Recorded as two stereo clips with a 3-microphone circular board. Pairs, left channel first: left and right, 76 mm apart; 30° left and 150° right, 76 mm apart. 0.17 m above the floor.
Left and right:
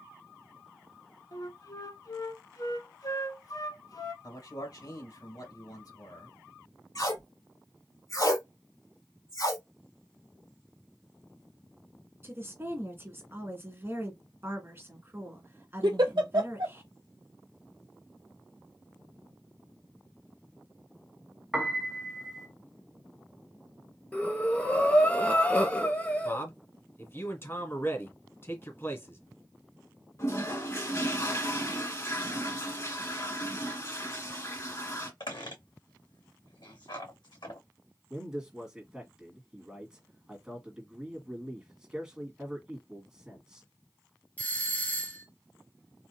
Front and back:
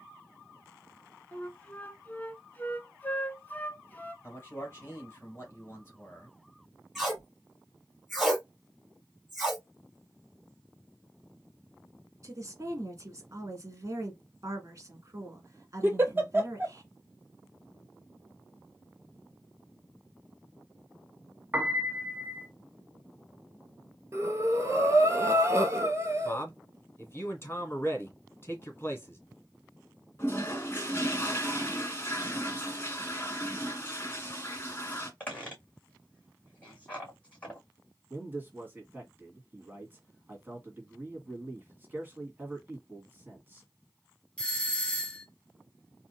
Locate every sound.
1.3 s a flute: 85° left, 0.5 m
4.2 s a man speaking: 85° left, 2.5 m
7.0 s tape being pulled: 120° left, 2 m
12.2 s a woman speaking: 135° right, 1.6 m
15.8 s a giggle: 90° right, 0.8 m
21.5 s a piano: 165° right, 0.7 m
24.1 s breathing: 160° left, 1.1 m
26.2 s a man speaking: 60° left, 1.9 m
30.2 s a toilet flushing: 75° left, 1.7 m
35.2 s a squeak: 100° left, 2.5 m
38.1 s a man speaking: 160° right, 1.8 m
44.4 s a doorbell: 80° left, 1.6 m